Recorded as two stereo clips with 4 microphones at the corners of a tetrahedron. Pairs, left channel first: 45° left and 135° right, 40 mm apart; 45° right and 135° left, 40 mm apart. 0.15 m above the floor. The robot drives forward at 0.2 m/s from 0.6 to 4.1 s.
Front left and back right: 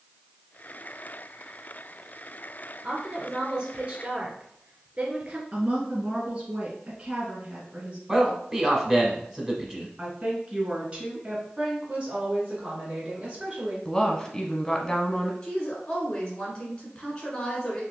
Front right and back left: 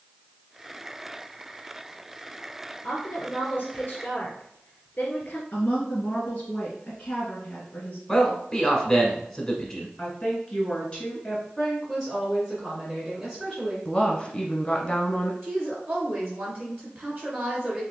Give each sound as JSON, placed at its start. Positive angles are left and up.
{"t": 2.8, "sound": "a woman speaking", "azimuth_deg": -80, "distance_m": 2.0}
{"t": 5.5, "sound": "a woman speaking", "azimuth_deg": -85, "distance_m": 1.9}
{"t": 8.1, "sound": "a man speaking", "azimuth_deg": -110, "distance_m": 1.0}
{"t": 10.0, "sound": "a woman speaking", "azimuth_deg": -105, "distance_m": 1.8}
{"t": 11.6, "sound": "a woman speaking", "azimuth_deg": -140, "distance_m": 1.5}
{"t": 13.8, "sound": "a woman speaking", "azimuth_deg": -15, "distance_m": 1.0}
{"t": 15.4, "sound": "a woman speaking", "azimuth_deg": 105, "distance_m": 2.0}